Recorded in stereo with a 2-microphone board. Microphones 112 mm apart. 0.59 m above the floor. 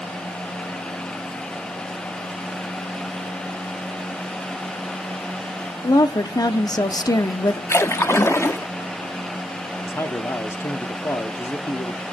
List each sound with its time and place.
5.8 s a woman speaking: 40° left (ahead or behind), 0.7 m
7.7 s a splash: 25° left (ahead or behind), 0.5 m
9.8 s a man speaking: 25° left (ahead or behind), 0.8 m